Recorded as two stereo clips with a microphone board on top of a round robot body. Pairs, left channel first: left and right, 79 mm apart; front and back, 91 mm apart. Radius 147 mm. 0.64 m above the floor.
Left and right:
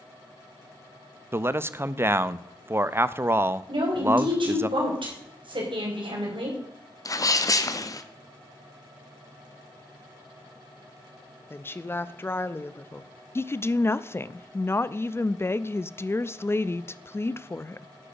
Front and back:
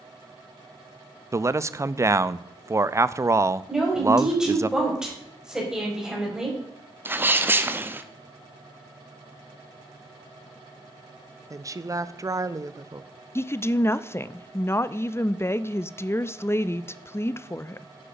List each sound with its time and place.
1.3 s a man speaking: 135° right, 0.6 m
3.7 s a woman speaking: 95° right, 4 m
7.0 s a sneeze: 120° left, 1.3 m
11.5 s a woman speaking: 140° left, 0.8 m
13.3 s a woman speaking: 45° left, 0.6 m